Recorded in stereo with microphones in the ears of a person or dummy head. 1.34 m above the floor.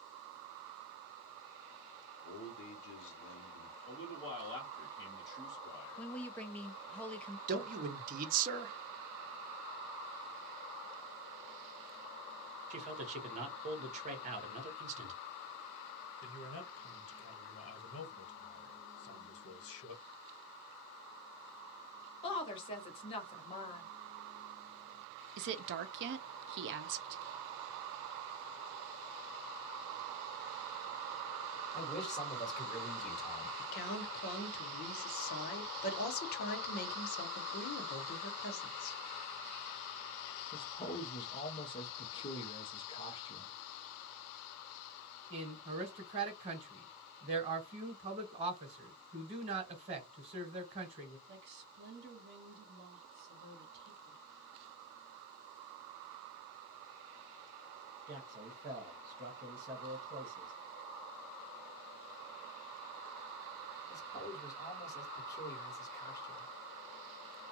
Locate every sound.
2.2 s a man speaking: 70° left (ahead or behind), 0.8 m
3.9 s a man speaking: 20° left (ahead or behind), 1.2 m
6.0 s a woman speaking: 10° left (ahead or behind), 0.6 m
7.5 s a man speaking: 45° right (ahead or behind), 0.7 m
12.7 s a man speaking: 40° right (ahead or behind), 1.1 m
16.2 s a man speaking: 70° left (ahead or behind), 1.2 m
22.2 s a woman speaking: 30° left (ahead or behind), 1.2 m
25.4 s a woman speaking: 60° right (ahead or behind), 0.5 m
31.7 s a man speaking: 20° left (ahead or behind), 1.4 m
33.6 s a woman speaking: 50° left (ahead or behind), 1.0 m
40.5 s a man speaking: 25° left (ahead or behind), 0.6 m
45.3 s a man speaking: 25° right (ahead or behind), 0.8 m
51.3 s a woman speaking: 60° right (ahead or behind), 1.2 m
58.1 s a man speaking: 50° right (ahead or behind), 1.5 m
63.9 s a man speaking: 20° left (ahead or behind), 1.3 m